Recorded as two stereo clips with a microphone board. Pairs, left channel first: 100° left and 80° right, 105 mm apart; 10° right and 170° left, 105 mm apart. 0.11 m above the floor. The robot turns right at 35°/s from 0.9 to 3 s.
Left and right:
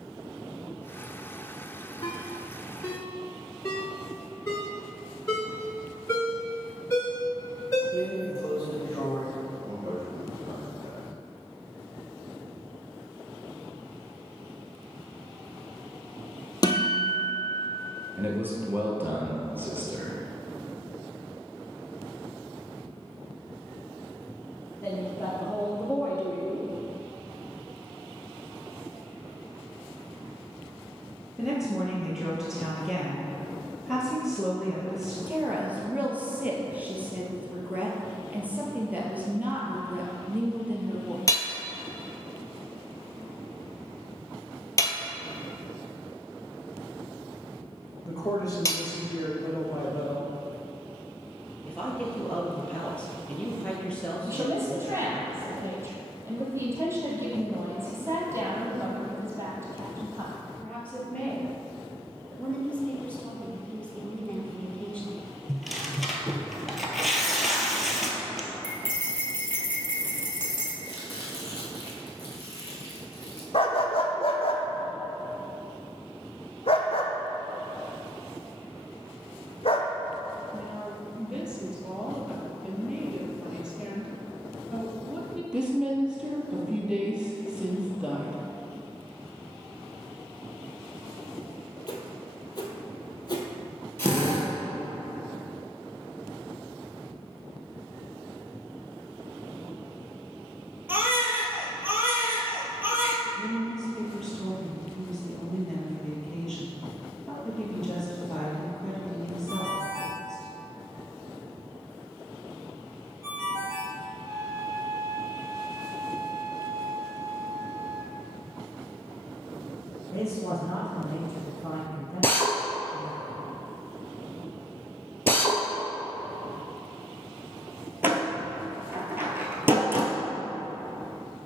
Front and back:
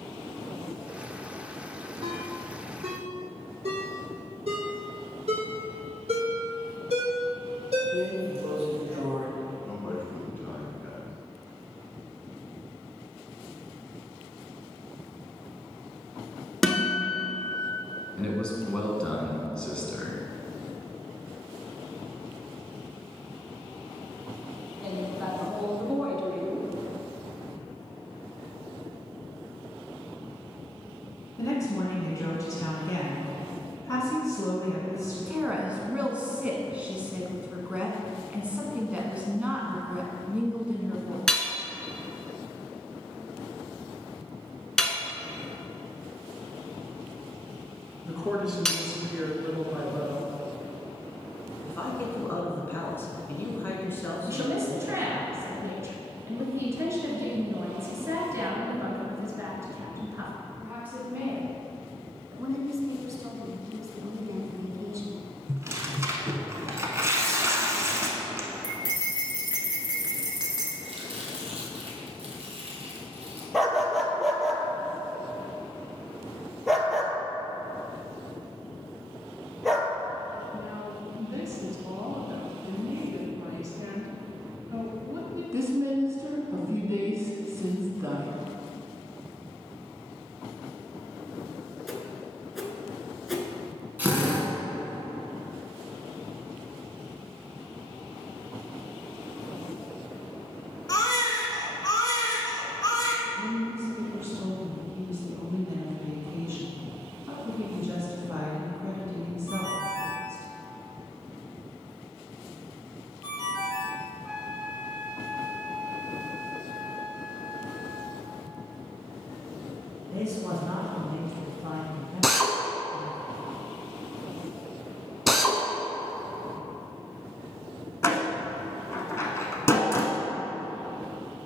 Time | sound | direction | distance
2.0 | a ringtone | 125° left | 2 m
7.9 | a drawer | 160° left | 1.6 m
9.7 | a man speaking | 65° right | 1.2 m
16.6 | a guitar | 75° left | 0.8 m
18.2 | a man speaking | 75° right | 1.1 m
24.8 | a woman speaking | 85° left | 1.2 m
31.4 | a woman speaking | straight ahead | 1.4 m
35.3 | a woman speaking | 130° right | 1.1 m
41.3 | hammering | 70° left | 0.6 m
48.1 | a man speaking | 90° left | 1.4 m
51.7 | a woman speaking | 35° left | 1.2 m
54.2 | a woman speaking | 135° right | 1.7 m
60.6 | a woman speaking | 145° left | 1.3 m
62.3 | a woman speaking | 165° left | 1.2 m
65.5 | tearing paper | 170° right | 0.8 m
68.6 | cutlery clinking | 155° left | 0.9 m
70.8 | chopping | 155° left | 1.3 m
73.5 | a dog barking | 80° left | 0.7 m
80.5 | a woman speaking | 155° right | 1.4 m
85.5 | a woman speaking | 155° right | 1.4 m
91.9 | a whoosh | 80° left | 0.8 m
94.0 | a drill | 125° left | 1.6 m
100.9 | a baby crying | 25° right | 0.9 m
103.2 | a woman speaking | straight behind | 1.5 m
109.5 | a ringtone | 30° right | 1.2 m
114.2 | a flute | 115° right | 0.5 m
120.1 | a man speaking | 140° left | 1.2 m
122.2 | a drill | 80° left | 0.8 m
128.0 | a door slam | 40° right | 0.9 m